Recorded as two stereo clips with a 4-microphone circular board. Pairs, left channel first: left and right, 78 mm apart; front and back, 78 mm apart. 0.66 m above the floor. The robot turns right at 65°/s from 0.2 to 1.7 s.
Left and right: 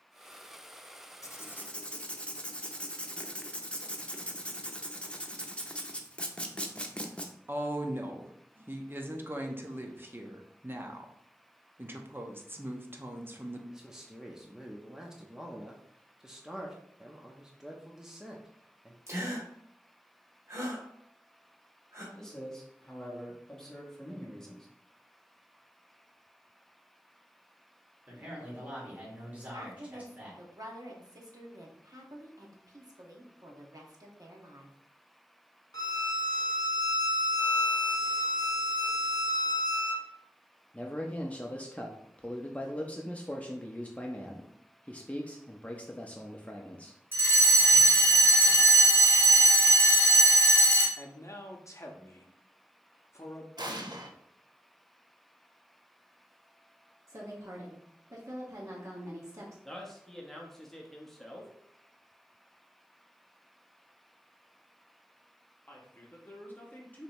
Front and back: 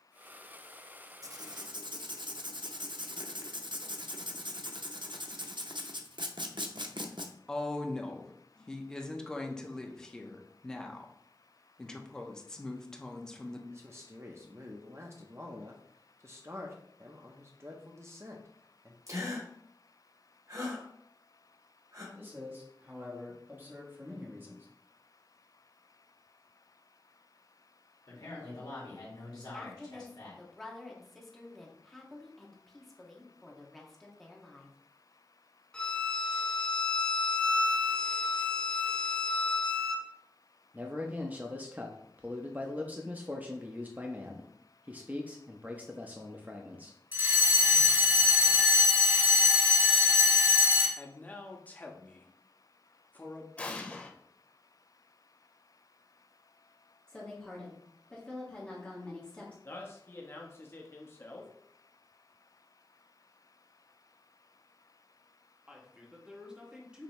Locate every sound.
1.2 s writing: 135° left, 0.5 m; by 7.3 s 165° left, 0.5 m
7.5 s a woman speaking: 75° right, 0.6 m
13.7 s a man speaking: 165° right, 0.5 m
19.1 s a gasp: 140° right, 1.3 m
22.1 s a man speaking: 165° left, 1.2 m
28.1 s a man speaking: 20° right, 1.9 m
29.5 s a woman speaking: 90° right, 1.0 m
35.7 s a violin: 75° left, 0.8 m
40.7 s a man speaking: 140° left, 0.5 m
47.1 s a fire alarm: 130° left, 2 m
51.0 s a man speaking: 65° left, 0.7 m
53.6 s an explosion: 70° right, 0.6 m
57.1 s a woman speaking: 70° right, 1.0 m
59.6 s a man speaking: 5° left, 0.8 m
65.7 s a woman speaking: 120° left, 1.0 m